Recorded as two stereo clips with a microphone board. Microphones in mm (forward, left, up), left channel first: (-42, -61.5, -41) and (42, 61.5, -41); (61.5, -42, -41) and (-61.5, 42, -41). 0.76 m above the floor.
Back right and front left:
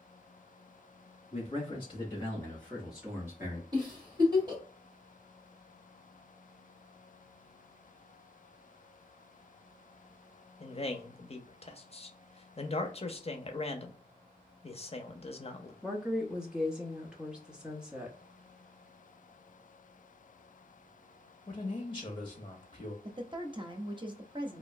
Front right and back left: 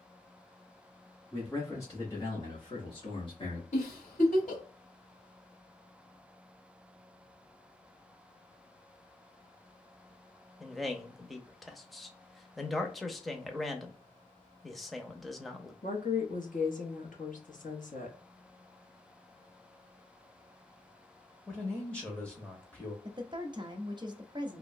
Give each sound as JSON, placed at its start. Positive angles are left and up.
{"t": 1.3, "sound": "a man speaking", "azimuth_deg": -105, "distance_m": 1.1}
{"t": 3.7, "sound": "a giggle", "azimuth_deg": -5, "distance_m": 1.4}
{"t": 10.6, "sound": "a man speaking", "azimuth_deg": -125, "distance_m": 0.5}
{"t": 15.8, "sound": "a woman speaking", "azimuth_deg": -25, "distance_m": 0.8}
{"t": 21.5, "sound": "a man speaking", "azimuth_deg": -110, "distance_m": 0.7}
{"t": 23.1, "sound": "a woman speaking", "azimuth_deg": 100, "distance_m": 0.5}